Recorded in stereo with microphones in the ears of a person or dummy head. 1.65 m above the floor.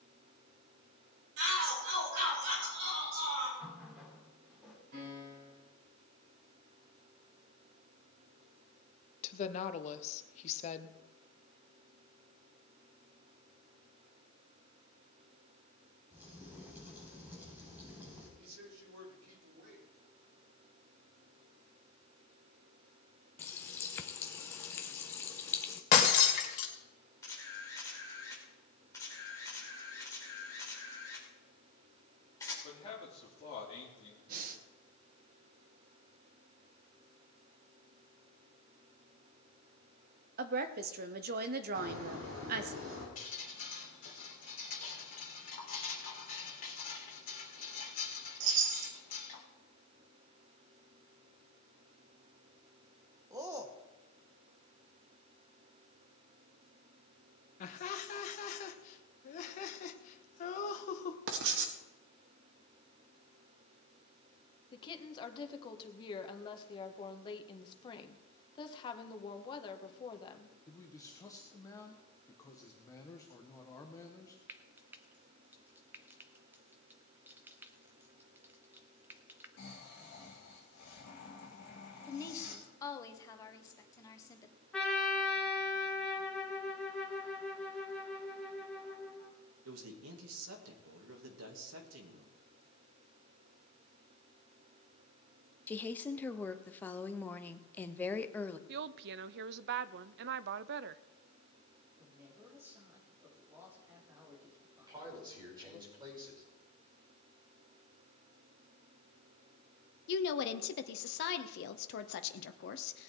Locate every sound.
1.4 s a shout: 70° right (ahead or behind), 5.5 m; by 3.5 s 80° right, 4.5 m
3.6 s a running tap: centre (ahead or behind), 3 m
4.9 s a piano: 50° right (ahead or behind), 7 m
9.2 s a woman speaking: 40° left (ahead or behind), 0.9 m
16.1 s a crack: 5° right (ahead or behind), 4.5 m
18.4 s a man speaking: 70° right (ahead or behind), 3.5 m
23.4 s a running tap: 15° left (ahead or behind), 0.7 m
25.9 s breaking glass: 45° left (ahead or behind), 1.9 m
27.2 s a camera shutter: 20° left (ahead or behind), 3.5 m
32.6 s a man speaking: 35° left (ahead or behind), 3 m
34.3 s breathing: 50° right (ahead or behind), 1.4 m
40.4 s a woman speaking: 45° right (ahead or behind), 0.8 m
41.7 s a bird: 45° right (ahead or behind), 7.5 m
43.1 s dripping: 45° left (ahead or behind), 3 m
48.4 s a chime: 60° right (ahead or behind), 1.3 m
53.3 s a man speaking: 15° right (ahead or behind), 1.5 m
57.6 s laughter: 45° left (ahead or behind), 1.0 m
61.3 s writing: 65° right (ahead or behind), 1.7 m
64.7 s a woman speaking: 30° left (ahead or behind), 1.4 m
70.7 s a man speaking: 20° left (ahead or behind), 1.2 m
74.5 s frying: 10° right (ahead or behind), 0.8 m
79.6 s snoring: 55° left (ahead or behind), 3.5 m
82.1 s a woman speaking: 20° left (ahead or behind), 1.4 m
84.7 s a trumpet: 5° left (ahead or behind), 1.3 m
89.7 s a man speaking: 75° right (ahead or behind), 2 m
95.7 s a woman speaking: 10° left (ahead or behind), 0.8 m
98.7 s a woman speaking: 60° right (ahead or behind), 0.5 m
102.0 s a man speaking: 10° right (ahead or behind), 4 m
104.8 s a man speaking: 20° right (ahead or behind), 5 m
110.1 s a woman speaking: 60° left (ahead or behind), 0.8 m